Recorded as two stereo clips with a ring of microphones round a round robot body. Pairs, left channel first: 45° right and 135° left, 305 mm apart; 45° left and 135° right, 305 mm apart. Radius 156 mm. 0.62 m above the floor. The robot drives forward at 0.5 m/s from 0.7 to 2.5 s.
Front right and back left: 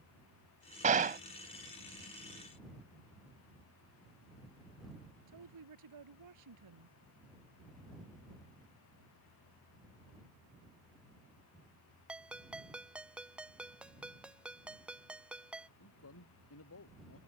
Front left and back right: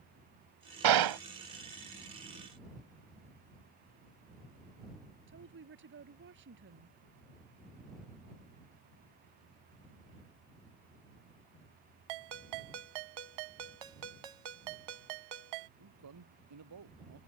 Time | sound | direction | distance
0.8 | a gunshot | 155° right | ?
5.3 | a woman speaking | 170° left | ?
12.1 | a ringtone | 140° right | ?
15.8 | a man speaking | 95° right | ?